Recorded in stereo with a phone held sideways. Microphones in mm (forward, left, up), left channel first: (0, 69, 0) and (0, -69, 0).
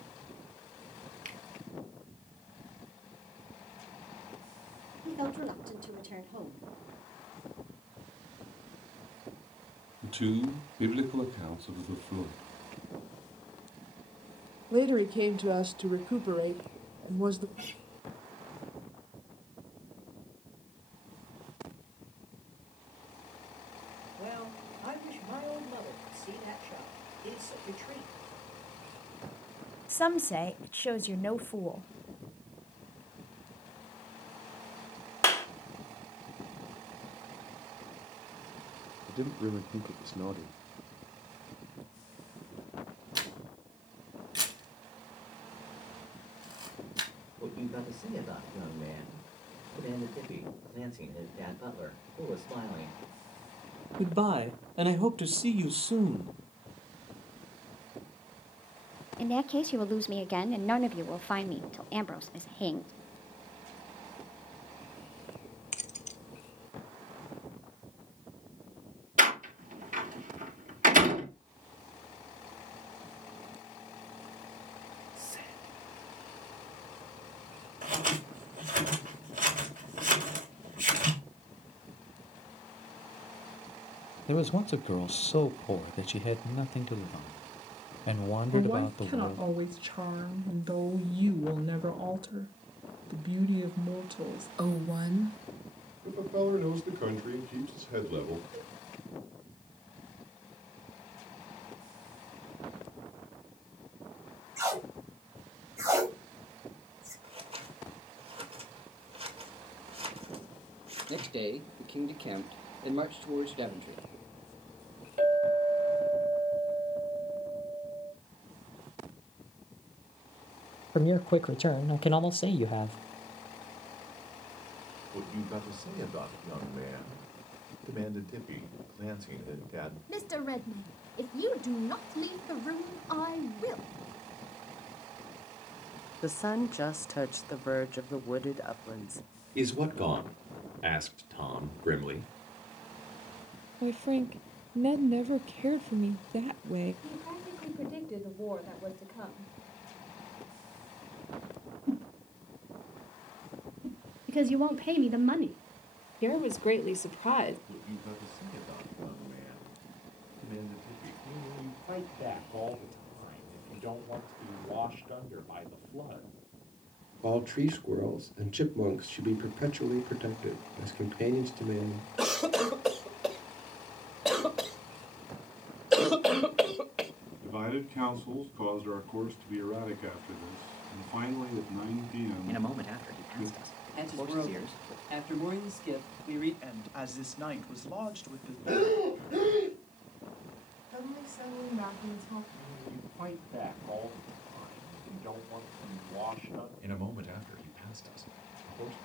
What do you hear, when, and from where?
1.2 s a finger snap: 70° right (ahead or behind), 2.5 m
5.0 s a woman speaking: 75° right (ahead or behind), 2.5 m
10.0 s a man speaking: 45° right (ahead or behind), 1.8 m
14.7 s a woman speaking: 35° right (ahead or behind), 1.4 m
17.6 s a guitar: 65° right (ahead or behind), 6 m
24.2 s a man speaking: 65° right (ahead or behind), 5 m
29.9 s a woman speaking: 15° left (ahead or behind), 0.7 m
35.2 s a clap: 20° left (ahead or behind), 1.7 m
39.1 s a man speaking: 30° right (ahead or behind), 0.6 m
43.1 s a camera shutter: 30° right (ahead or behind), 4 m
47.4 s a man speaking: 25° right (ahead or behind), 4.5 m
54.0 s a man speaking: 45° right (ahead or behind), 1.7 m
59.2 s a woman speaking: 10° left (ahead or behind), 0.9 m
65.7 s keys jangling: 60° left (ahead or behind), 1.0 m
69.2 s a door slam: 75° right (ahead or behind), 2.5 m
75.2 s whispering: 70° right (ahead or behind), 4 m
77.8 s scissors: 75° right (ahead or behind), 4.5 m
84.3 s a man speaking: 50° left (ahead or behind), 0.8 m
88.5 s a woman speaking: 35° right (ahead or behind), 2.0 m
94.6 s a woman speaking: 30° right (ahead or behind), 1.4 m
96.0 s a man speaking: 90° right, 3.5 m
98.5 s a cowbell: 65° right (ahead or behind), 6 m
104.6 s tape being pulled: 25° right (ahead or behind), 5 m
107.2 s scissors: 45° right (ahead or behind), 3 m
111.1 s a man speaking: 40° right (ahead or behind), 1.8 m
115.2 s a clink: 75° right (ahead or behind), 4.5 m
121.0 s a man speaking: 40° left (ahead or behind), 0.7 m
125.1 s a man speaking: 30° right (ahead or behind), 3 m
130.1 s a woman speaking: 25° left (ahead or behind), 1.3 m
136.2 s a woman speaking: 20° left (ahead or behind), 0.8 m
139.6 s a man speaking: 85° right, 3 m
143.8 s a woman speaking: 55° right (ahead or behind), 0.5 m
147.0 s a woman speaking: 5° left (ahead or behind), 2.5 m
151.9 s a whoosh: 55° right (ahead or behind), 2.5 m
154.3 s a woman speaking: 75° right (ahead or behind), 1.0 m
156.2 s a woman speaking: 55° left (ahead or behind), 1.1 m
157.7 s a man speaking: 65° right (ahead or behind), 6 m
161.2 s a man speaking: 80° right, 4 m
167.2 s a man speaking: 85° right, 3.5 m
172.2 s a cough: centre (ahead or behind), 2.5 m
177.4 s a man speaking: 75° right (ahead or behind), 8 m
182.5 s a man speaking: 10° right (ahead or behind), 1.9 m
183.9 s a man speaking: 75° right (ahead or behind), 6 m
186.6 s a woman speaking: 5° right (ahead or behind), 3 m
188.7 s breathing: 80° right, 2.5 m
190.9 s a woman speaking: 85° right, 6 m
192.5 s a man speaking: 75° right (ahead or behind), 7.5 m
196.8 s a man speaking: 90° right, 3.5 m